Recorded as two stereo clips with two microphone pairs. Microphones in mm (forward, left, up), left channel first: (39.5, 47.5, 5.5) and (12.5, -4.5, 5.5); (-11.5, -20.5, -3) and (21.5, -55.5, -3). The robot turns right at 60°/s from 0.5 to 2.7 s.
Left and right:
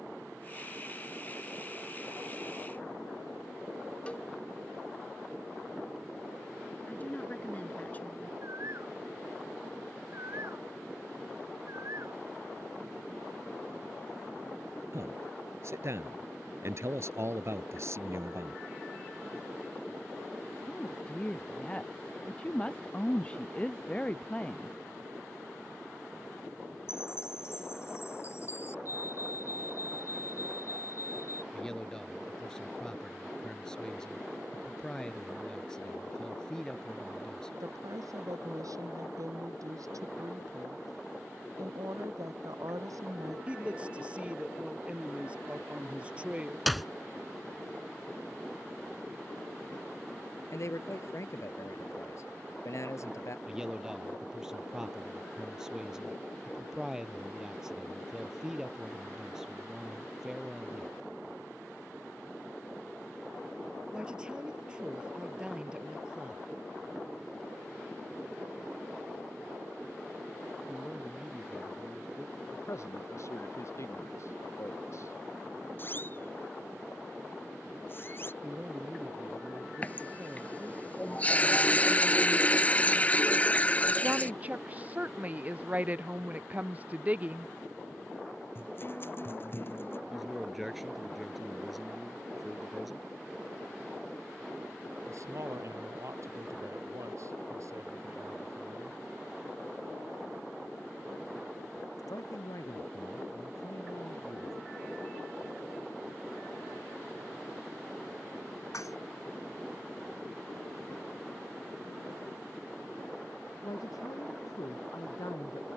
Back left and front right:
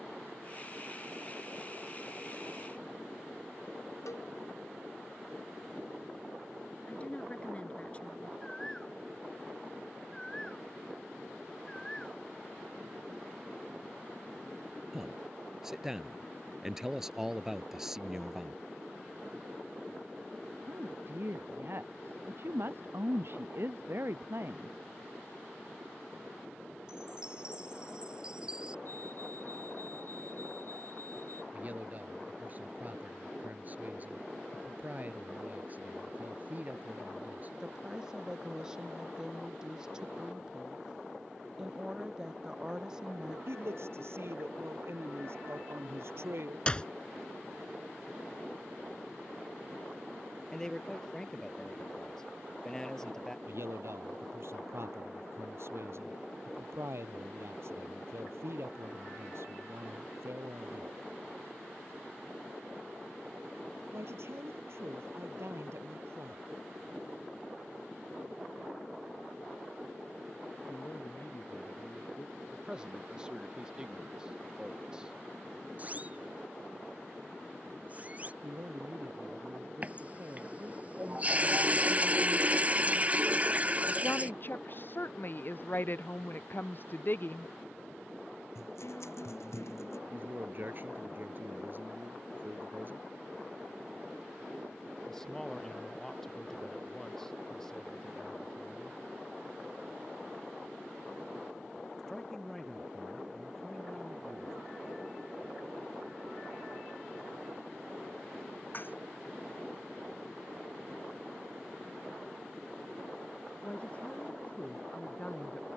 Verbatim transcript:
do not recommend that travel. Come, sit down, and tell us all about this Signor Van. Oh dear, yes. But you must own she is very plain. A yellow dog, a personal property of Colonel Swayze, the proprietor of the accident, found feet upward of the dust. The price of admission had been reduced to three pence, in order that the artisan might... He looks to see that no enemies are on his trail. And they were quite frank about one of the cars, bananas and tobacco. A yellow dog, the personal property of Colonel Swayze, the proprietor of the accident, fell feet upward in the dust with a long farewell look. Why, to tell you the truth, I dined at my club. He learned immediately that he was booked. The president asserted his ignorance of all this. He learned immediately that he was booked to play. Johnny Chuck certainly is right at home when it comes to digging. You've no objection to the gentleman visiting you for the present? The smaller animal ought to go to bed at once, he said with an air of authority. Strike me right off, Mark. I find her beautiful. Why, to tell you the truth, I dined at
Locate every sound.
4.1 s a cowbell: 135° left
6.9 s a woman speaking: 95° left
8.4 s a bird: 145° right
14.9 s a man speaking: 120° right
20.7 s a woman speaking: 10° right
26.9 s a chime: 25° left
28.9 s a fire alarm: 95° left
31.5 s a man speaking: 10° right
37.6 s a woman speaking: 120° right
43.5 s a man speaking: 50° right
46.7 s a clap: 150° left
50.5 s a man speaking: 60° left
53.5 s a man speaking: 35° right
63.9 s a woman speaking: 45° right
70.7 s a man speaking: 170° left
72.5 s a man speaking: 30° left
75.8 s a siren: 10° left; by 78.3 s 15° left
78.4 s a man speaking: 60° right
79.8 s a running tap: 5° left
84.0 s a woman speaking: straight behind
88.5 s a guitar: 115° left
90.1 s a man speaking: 30° right
95.1 s a man speaking: 145° right
102.0 s a man speaking: 55° left
108.7 s dishes clattering: 90° left
113.6 s a woman speaking: 75° left